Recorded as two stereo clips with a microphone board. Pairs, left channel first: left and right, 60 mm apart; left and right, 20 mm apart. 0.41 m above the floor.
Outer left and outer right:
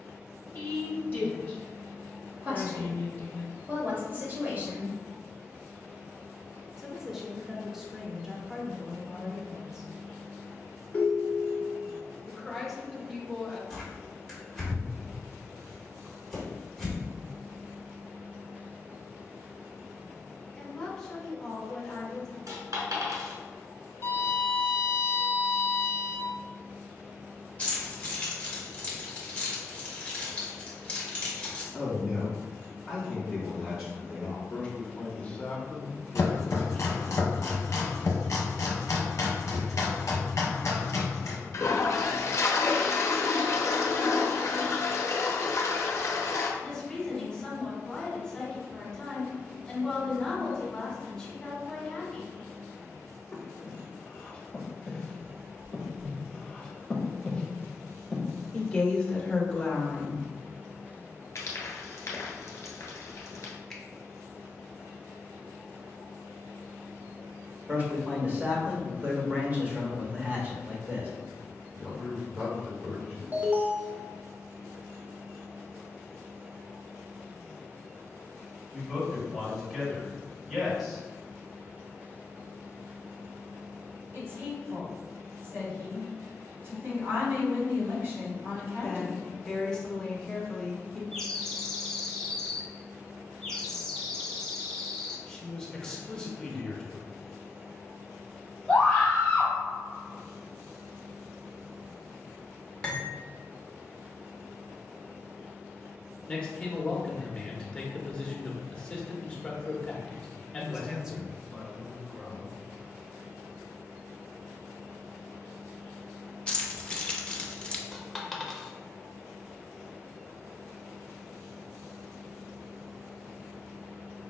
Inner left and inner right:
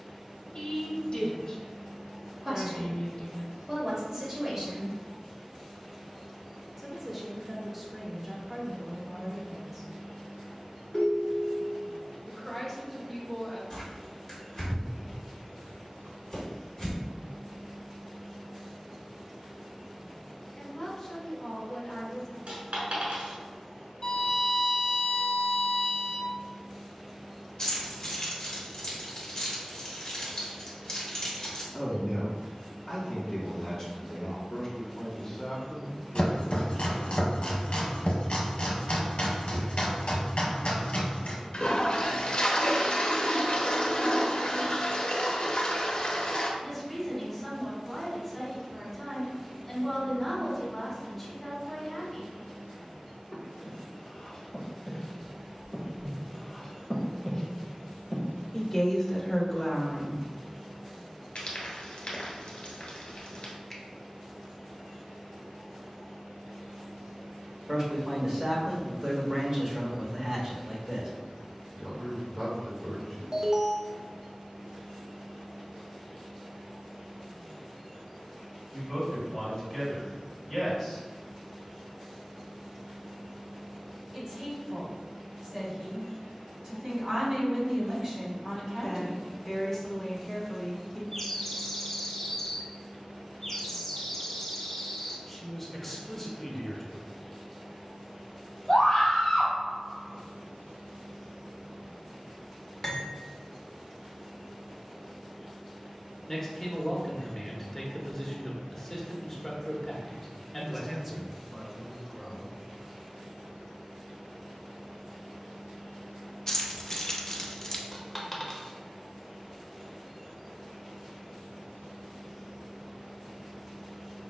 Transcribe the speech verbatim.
He didn't. Question. Bradley didn't. Well, what's the situation? So this issue is kind of look strange. I'm frightened of a lot of things. The cries of the people at And I'll show you all what I will do. Oh no. I think they will let you play off first before you serve them. This reasoning somewhat quieted Psyche for a time, and while the novelty lasted, she felt quite happy. He gazed at her glowering. First we find a sapling and clear the branches from it with the hatchet, like this. We both replied together, yes. It's hateful, said he, to think I may win the election on account of it. Very slowly and carefully, he... She was exquisitely dear to him. Next came a welcome command to take the position of Assistant Instructor of Tactics at the answer. My little growl.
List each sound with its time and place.
0.5 s a woman speaking: 40° left (ahead or behind), 1.5 m
2.4 s a woman speaking: 30° right (ahead or behind), 1.5 m
6.8 s a woman speaking: 5° right (ahead or behind), 0.7 m
10.9 s a ringtone: 35° left (ahead or behind), 0.8 m
12.3 s a woman speaking: centre (ahead or behind), 0.8 m
13.7 s tearing paper: centre (ahead or behind), 1.9 m
20.6 s a woman speaking: 10° left (ahead or behind), 0.9 m
22.5 s a dropped coin: 85° right, 1.1 m
24.0 s a violin: 45° left (ahead or behind), 0.5 m
27.6 s keys jangling: 25° left (ahead or behind), 1.1 m
31.7 s a man speaking: 10° right (ahead or behind), 1.7 m
34.5 s a man speaking: 20° left (ahead or behind), 0.8 m
36.1 s chopping: 60° left (ahead or behind), 1.2 m
41.5 s a toilet flushing: 55° left (ahead or behind), 0.6 m
46.6 s a woman speaking: 15° left (ahead or behind), 1.4 m
53.3 s breathing: 15° left (ahead or behind), 0.7 m
58.5 s a woman speaking: 20° left (ahead or behind), 1.1 m
61.4 s frying: 55° left (ahead or behind), 1.0 m
63.7 s a finger snap: 5° left (ahead or behind), 0.7 m
67.7 s a man speaking: 30° right (ahead or behind), 1.3 m
71.8 s a man speaking: 15° right (ahead or behind), 1.2 m
73.3 s an alarm: 30° right (ahead or behind), 0.7 m
78.7 s a man speaking: 5° left (ahead or behind), 1.8 m
84.1 s a woman speaking: 40° right (ahead or behind), 1.8 m
88.8 s a woman speaking: 15° left (ahead or behind), 0.8 m
91.1 s a bird: 10° left (ahead or behind), 1.0 m
95.3 s a man speaking: 15° left (ahead or behind), 1.0 m
98.7 s a scream: 15° left (ahead or behind), 1.8 m
102.8 s cutlery clinking: 15° left (ahead or behind), 0.6 m
106.3 s a man speaking: 20° left (ahead or behind), 0.8 m
110.6 s a man speaking: 10° right (ahead or behind), 0.9 m
116.5 s keys jangling: 20° left (ahead or behind), 0.5 m
117.9 s a dropped coin: 5° left (ahead or behind), 0.6 m